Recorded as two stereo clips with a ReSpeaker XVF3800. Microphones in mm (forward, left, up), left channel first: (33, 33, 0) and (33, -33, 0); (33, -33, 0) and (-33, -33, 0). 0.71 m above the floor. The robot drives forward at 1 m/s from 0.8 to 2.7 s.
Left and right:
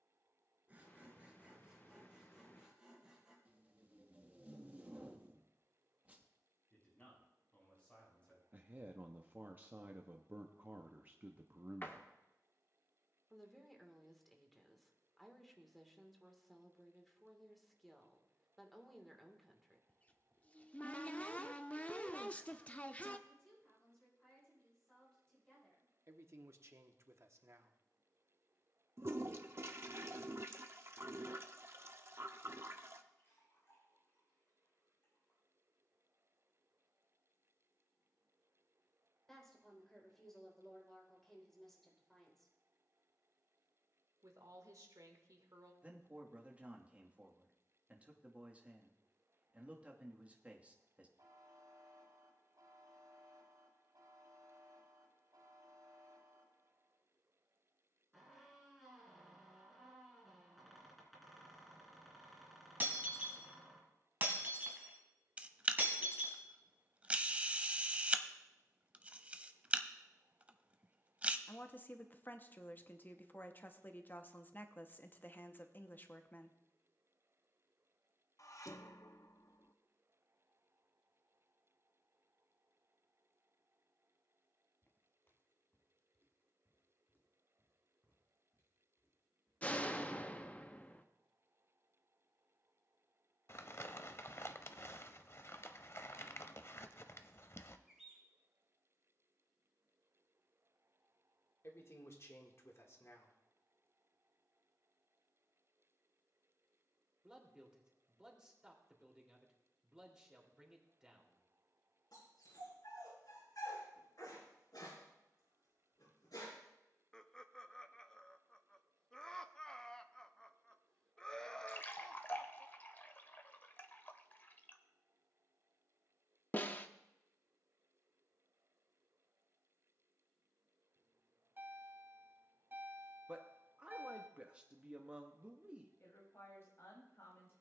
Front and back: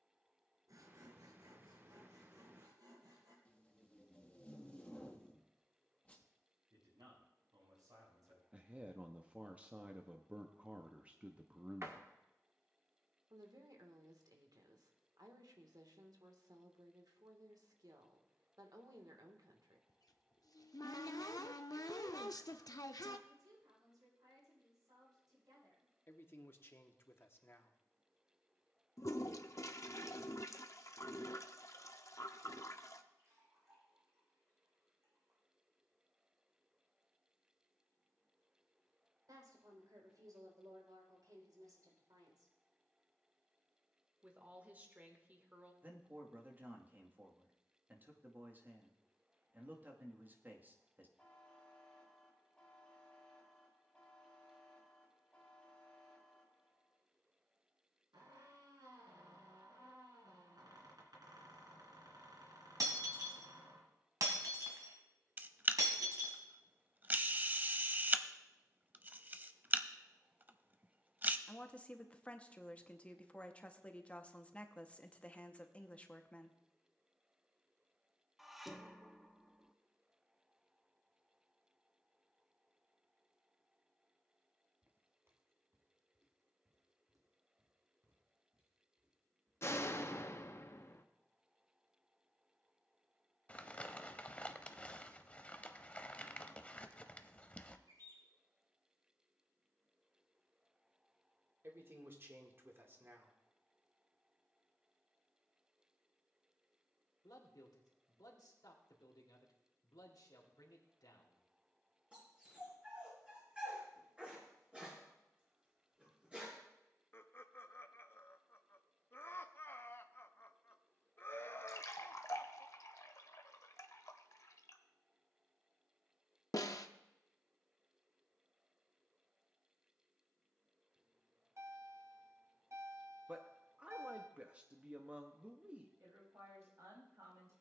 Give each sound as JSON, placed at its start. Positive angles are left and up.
{"t": 0.7, "sound": "sawing", "azimuth_deg": -150, "distance_m": 1.5}
{"t": 3.5, "sound": "tape being pulled", "azimuth_deg": -50, "distance_m": 1.2}
{"t": 6.7, "sound": "a man speaking", "azimuth_deg": 160, "distance_m": 6.5}
{"t": 8.5, "sound": "a man speaking", "azimuth_deg": -130, "distance_m": 0.6}
{"t": 11.8, "sound": "a door slam", "azimuth_deg": 145, "distance_m": 1.3}
{"t": 13.3, "sound": "a woman speaking", "azimuth_deg": 175, "distance_m": 1.5}
{"t": 19.9, "sound": "a cupboard door", "azimuth_deg": 20, "distance_m": 0.6}
{"t": 23.3, "sound": "a woman speaking", "azimuth_deg": 165, "distance_m": 6.5}
{"t": 26.1, "sound": "a man speaking", "azimuth_deg": -50, "distance_m": 1.1}
{"t": 29.0, "sound": "a toilet flushing", "azimuth_deg": -40, "distance_m": 0.7}
{"t": 33.2, "sound": "a splash", "azimuth_deg": 140, "distance_m": 6.0}
{"t": 39.3, "sound": "a woman speaking", "azimuth_deg": 175, "distance_m": 3.0}
{"t": 44.2, "sound": "a woman speaking", "azimuth_deg": -115, "distance_m": 1.7}
{"t": 45.8, "sound": "a man speaking", "azimuth_deg": -145, "distance_m": 1.2}
{"t": 51.2, "sound": "a buzzer", "azimuth_deg": -75, "distance_m": 3.0}
{"t": 58.1, "sound": "a squeak", "azimuth_deg": 180, "distance_m": 3.0}
{"t": 62.8, "sound": "breaking glass", "azimuth_deg": -150, "distance_m": 2.0}
{"t": 65.4, "sound": "a camera shutter", "azimuth_deg": -140, "distance_m": 0.6}
{"t": 71.5, "sound": "a woman speaking", "azimuth_deg": 60, "distance_m": 0.8}
{"t": 78.4, "sound": "dishes clattering", "azimuth_deg": 95, "distance_m": 0.7}
{"t": 84.8, "sound": "footsteps", "azimuth_deg": 125, "distance_m": 0.8}
{"t": 89.6, "sound": "a door slam", "azimuth_deg": 30, "distance_m": 0.6}
{"t": 93.5, "sound": "crumpling", "azimuth_deg": 60, "distance_m": 0.6}
{"t": 97.9, "sound": "a bird", "azimuth_deg": -175, "distance_m": 4.0}
{"t": 101.6, "sound": "a man speaking", "azimuth_deg": 130, "distance_m": 1.7}
{"t": 107.2, "sound": "a man speaking", "azimuth_deg": -15, "distance_m": 2.5}
{"t": 112.1, "sound": "a dog barking", "azimuth_deg": 110, "distance_m": 4.0}
{"t": 117.1, "sound": "laughter", "azimuth_deg": 20, "distance_m": 0.5}
{"t": 121.7, "sound": "a splash", "azimuth_deg": 30, "distance_m": 0.8}
{"t": 126.5, "sound": "a snare drum", "azimuth_deg": 25, "distance_m": 0.6}
{"t": 131.0, "sound": "a bell", "azimuth_deg": -145, "distance_m": 2.0}
{"t": 133.3, "sound": "a man speaking", "azimuth_deg": -140, "distance_m": 0.6}
{"t": 136.0, "sound": "a woman speaking", "azimuth_deg": 140, "distance_m": 5.0}